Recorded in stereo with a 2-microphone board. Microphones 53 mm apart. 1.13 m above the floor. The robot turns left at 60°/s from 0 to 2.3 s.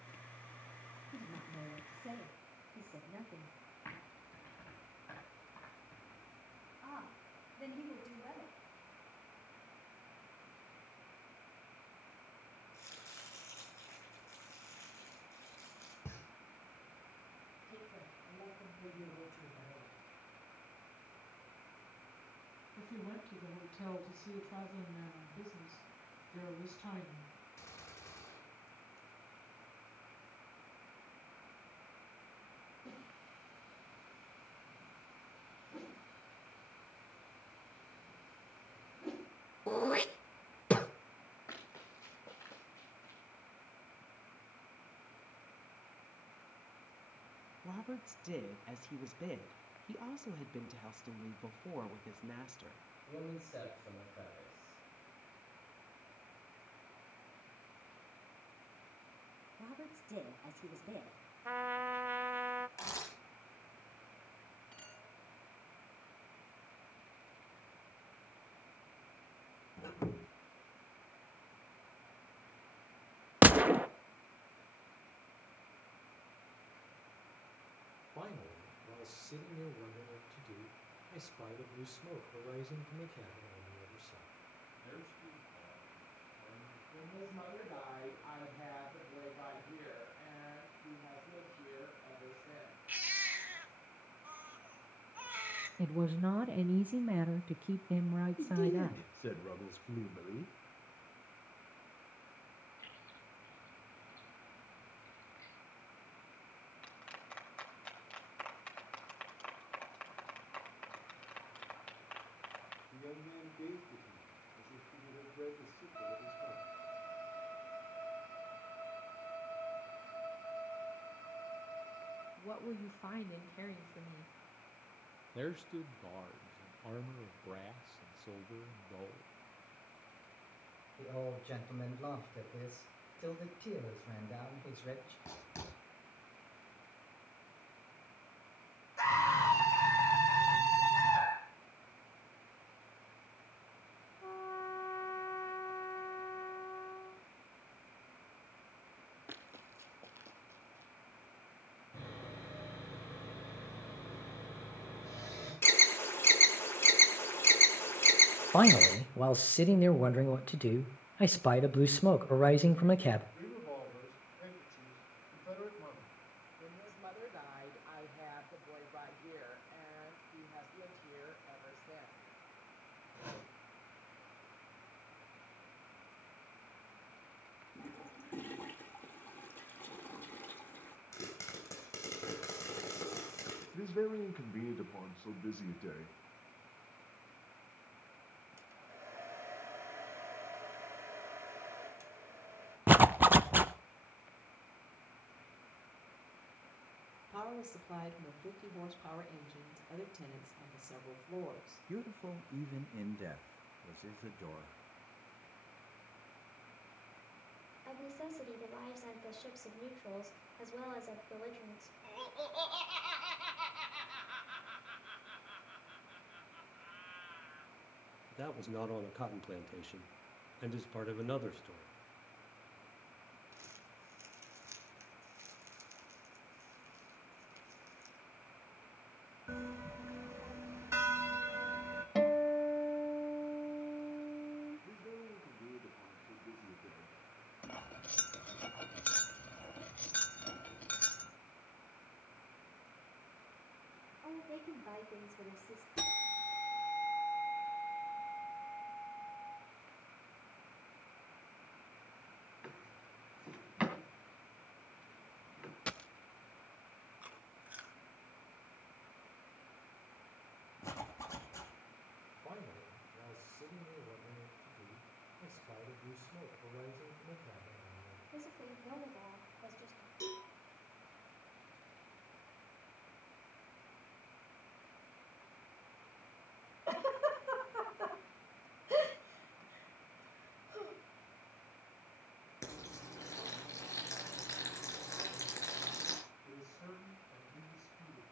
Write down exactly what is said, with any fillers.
He did not know what to say. He said nothing. Ah, then he will do well. ठीक है, अल्लाह तुमको ये रोटी करेगा. If you went to the hotel to see a traveling man on business, there was time. Roberts did as he was bid. He also had been to Helstonleigh before with his master. Woman stepped from a crevice. Roberts did as he was bid. Finally, while sitting there wondering what to do, I spied a blue smoke arising from the cabin on the other side. There's Steve Clark. When his mother died, I had the boy by here, and he has lived here ever since. It was not an easy matter to keep them right he side did, up, said Ruggles gloomily. The young man gazed at him as if he would have read the secret of his heart. What will you find in caring for me? There stood guards in armor of brass and silver and gold. The old gentleman laughed at this, till the tears ran down his red cheeks. Finally, while sitting there wondering what to do, I spied a blue smoke arising from a cabin. Three revolvers, handkerchiefs, Confederate money. When his mother died, I had the boy right here, and he has lived here ever since. It is very inconvenient upon so busy a day. Power was supplied from the fifty horsepower engines of other tenants on the several floors. Beautiful even in death was Isadora. Of necessity, the lives of the ships of neutrals, as well as of belligerents. That was not on a cotton plantation, and is part of another story. They can buy things with a system. Finally, while sitting there wondering what to do, I spied a blue smoke arising from the cabin on the other. Physically, no wall was just a... It is certain and indisputable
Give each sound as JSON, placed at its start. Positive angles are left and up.
{"t": 1.1, "sound": "a woman speaking", "azimuth_deg": 30, "distance_m": 2.5}
{"t": 3.9, "sound": "typing on a keyboard", "side_deg": 50, "distance_m": 9.5}
{"t": 6.8, "sound": "a woman speaking", "side_deg": 5, "distance_m": 6.5}
{"t": 12.7, "sound": "chopping", "side_deg": 60, "distance_m": 7.0}
{"t": 16.1, "sound": "a pop", "side_deg": 55, "distance_m": 2.5}
{"t": 17.7, "sound": "a man speaking", "side_deg": 70, "distance_m": 7.0}
{"t": 22.8, "sound": "a woman speaking", "side_deg": 25, "distance_m": 9.5}
{"t": 27.6, "sound": "a gunshot", "side_deg": 70, "distance_m": 2.0}
{"t": 32.9, "sound": "a whoosh", "side_deg": 10, "distance_m": 4.0}
{"t": 39.7, "sound": "throat clearing", "side_deg": 25, "distance_m": 1.0}
{"t": 41.5, "sound": "running footsteps", "side_deg": 75, "distance_m": 6.5}
{"t": 47.6, "sound": "a woman speaking", "side_deg": -15, "distance_m": 1.4}
{"t": 53.1, "sound": "a man speaking", "side_deg": 45, "distance_m": 5.5}
{"t": 59.6, "sound": "a woman speaking", "side_deg": -60, "distance_m": 2.5}
{"t": 61.5, "sound": "a trumpet", "side_deg": -40, "distance_m": 0.6}
{"t": 62.8, "sound": "a camera shutter", "side_deg": 75, "distance_m": 8.5}
{"t": 64.7, "sound": "a clink", "side_deg": 25, "distance_m": 4.5}
{"t": 69.8, "sound": "a squeak", "side_deg": 70, "distance_m": 0.7}
{"t": 73.4, "sound": "a gunshot", "side_deg": -30, "distance_m": 0.6}
{"t": 78.2, "sound": "a man speaking", "side_deg": -10, "distance_m": 2.5}
{"t": 84.8, "sound": "a man speaking", "side_deg": 65, "distance_m": 6.5}
{"t": 86.9, "sound": "a woman speaking", "side_deg": 60, "distance_m": 8.5}
{"t": 92.9, "sound": "a baby crying", "side_deg": -35, "distance_m": 1.6}
{"t": 95.8, "sound": "a woman speaking", "side_deg": -30, "distance_m": 0.6}
{"t": 98.4, "sound": "a man speaking", "side_deg": 45, "distance_m": 1.2}
{"t": 102.8, "sound": "keys jangling", "side_deg": 75, "distance_m": 6.0}
{"t": 106.8, "sound": "a clap", "side_deg": 25, "distance_m": 4.0}
{"t": 112.9, "sound": "a man speaking", "side_deg": 55, "distance_m": 4.0}
{"t": 115.9, "sound": "a violin", "side_deg": 50, "distance_m": 7.0}
{"t": 122.4, "sound": "a woman speaking", "side_deg": 55, "distance_m": 1.5}
{"t": 125.3, "sound": "a man speaking", "side_deg": -5, "distance_m": 0.7}
{"t": 131.0, "sound": "a man speaking", "side_deg": 30, "distance_m": 4.5}
{"t": 135.2, "sound": "writing", "side_deg": 60, "distance_m": 5.5}
{"t": 139.0, "sound": "a scream", "side_deg": 85, "distance_m": 6.0}
{"t": 144.2, "sound": "a trumpet", "side_deg": 70, "distance_m": 0.6}
{"t": 149.3, "sound": "running footsteps", "side_deg": -45, "distance_m": 1.9}
{"t": 151.9, "sound": "sawing", "side_deg": 60, "distance_m": 10.0}
{"t": 155.6, "sound": "an alarm", "side_deg": 50, "distance_m": 1.6}
{"t": 158.5, "sound": "a man speaking", "side_deg": 35, "distance_m": 1.1}
{"t": 163.3, "sound": "a man speaking", "side_deg": 70, "distance_m": 5.5}
{"t": 166.6, "sound": "a woman speaking", "side_deg": -75, "distance_m": 2.5}
{"t": 173.1, "sound": "a whoosh", "side_deg": -35, "distance_m": 5.5}
{"t": 177.8, "sound": "a toilet flushing", "side_deg": 40, "distance_m": 1.3}
{"t": 181.1, "sound": "a pop", "side_deg": 70, "distance_m": 3.5}
{"t": 183.7, "sound": "a man speaking", "side_deg": 25, "distance_m": 1.7}
{"t": 188.6, "sound": "a hair dryer", "side_deg": -55, "distance_m": 1.1}
{"t": 192.9, "sound": "a zipper", "side_deg": -35, "distance_m": 0.5}
{"t": 197.3, "sound": "a woman speaking", "side_deg": -20, "distance_m": 3.0}
{"t": 201.9, "sound": "a man speaking", "side_deg": -45, "distance_m": 1.2}
{"t": 207.8, "sound": "a woman speaking", "side_deg": 5, "distance_m": 4.0}
{"t": 212.0, "sound": "laughter", "side_deg": -10, "distance_m": 2.5}
{"t": 218.3, "sound": "a man speaking", "side_deg": -5, "distance_m": 1.7}
{"t": 223.5, "sound": "crumpling", "side_deg": -60, "distance_m": 2.5}
{"t": 229.5, "sound": "a bell", "side_deg": -60, "distance_m": 1.8}
{"t": 232.2, "sound": "a guitar", "side_deg": 0, "distance_m": 1.9}
{"t": 234.8, "sound": "a man speaking", "side_deg": 20, "distance_m": 2.5}
{"t": 237.6, "sound": "cutlery clinking", "side_deg": 30, "distance_m": 0.8}
{"t": 244.2, "sound": "a woman speaking", "side_deg": -50, "distance_m": 3.0}
{"t": 246.0, "sound": "a bell", "side_deg": 15, "distance_m": 3.5}
{"t": 252.6, "sound": "a drawer", "side_deg": -20, "distance_m": 2.5}
{"t": 255.9, "sound": "a dropped coin", "side_deg": 25, "distance_m": 0.5}
{"t": 257.2, "sound": "chewing", "side_deg": -30, "distance_m": 2.5}
{"t": 260.8, "sound": "a zipper", "side_deg": 75, "distance_m": 2.5}
{"t": 262.4, "sound": "a man speaking", "side_deg": -50, "distance_m": 4.0}
{"t": 268.3, "sound": "a woman speaking", "side_deg": -60, "distance_m": 5.0}
{"t": 270.2, "sound": "a cowbell", "side_deg": 70, "distance_m": 5.0}
{"t": 276.9, "sound": "a giggle", "side_deg": -50, "distance_m": 5.5}
{"t": 282.6, "sound": "frying", "side_deg": 75, "distance_m": 4.5}
{"t": 286.4, "sound": "a man speaking", "side_deg": 75, "distance_m": 8.5}